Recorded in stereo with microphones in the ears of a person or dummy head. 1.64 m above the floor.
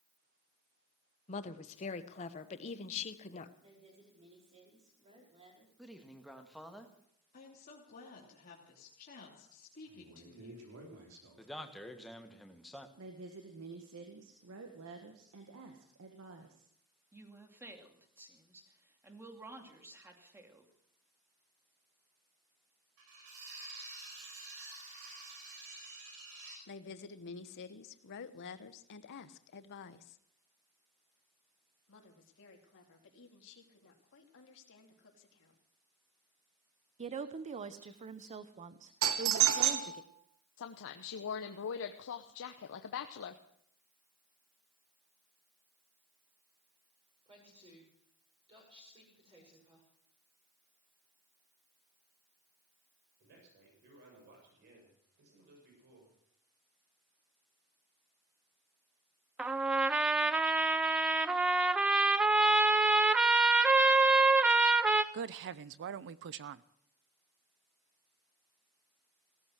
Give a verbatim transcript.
Mother was very clever, but even she could not... Good evening, Grandfather. I am so glad to have this chance speaking to you. Enjoy myself. The doctor examined him in silence. They visited many cities, wrote letters, and asked advice. You have failed, it seems, and Will Rogers had failed. They visited many cities, wrote letters, and asked advice. Mother was very clever, but even she could not quite understand the cook's account. He had opened the oyster for himself once, so he had closed again. Sometimes she wore an embroidered cloth jacket like a bachelor. twenty-two. Dutch sweet potato puff. The next time you're around the watch again, it's the live before. Good heavens, why don't we push on?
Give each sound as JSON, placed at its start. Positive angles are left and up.
{"t": 1.3, "sound": "a woman speaking", "side_deg": 35, "distance_m": 1.2}
{"t": 3.6, "sound": "a woman speaking", "side_deg": -35, "distance_m": 5.0}
{"t": 5.8, "sound": "a man speaking", "side_deg": 0, "distance_m": 1.9}
{"t": 7.3, "sound": "a woman speaking", "side_deg": 50, "distance_m": 3.0}
{"t": 9.9, "sound": "a man speaking", "side_deg": -80, "distance_m": 4.5}
{"t": 11.4, "sound": "a man speaking", "side_deg": 0, "distance_m": 1.7}
{"t": 13.0, "sound": "a woman speaking", "side_deg": -75, "distance_m": 1.7}
{"t": 17.1, "sound": "a woman speaking", "side_deg": -15, "distance_m": 2.5}
{"t": 23.0, "sound": "cutlery clinking", "side_deg": -70, "distance_m": 4.5}
{"t": 26.7, "sound": "a woman speaking", "side_deg": 60, "distance_m": 1.0}
{"t": 31.9, "sound": "a woman speaking", "side_deg": 70, "distance_m": 3.0}
{"t": 37.0, "sound": "a woman speaking", "side_deg": -35, "distance_m": 0.9}
{"t": 39.0, "sound": "a doorbell", "side_deg": -70, "distance_m": 1.3}
{"t": 40.6, "sound": "a woman speaking", "side_deg": 65, "distance_m": 0.9}
{"t": 47.2, "sound": "a woman speaking", "side_deg": -25, "distance_m": 7.5}
{"t": 53.2, "sound": "a man speaking", "side_deg": -60, "distance_m": 7.5}
{"t": 59.4, "sound": "a trumpet", "side_deg": -10, "distance_m": 0.5}
{"t": 65.1, "sound": "a woman speaking", "side_deg": -60, "distance_m": 0.6}